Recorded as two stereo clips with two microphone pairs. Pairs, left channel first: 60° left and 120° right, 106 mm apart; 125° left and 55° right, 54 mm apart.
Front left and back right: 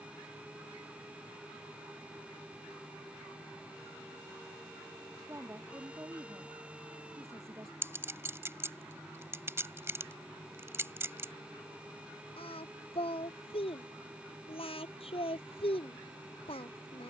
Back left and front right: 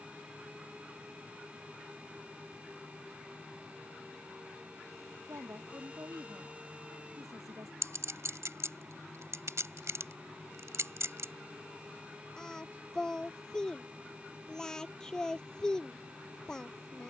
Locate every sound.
5.3 s a woman speaking: 60° right
7.8 s a clink: 60° right
12.4 s singing: 45° left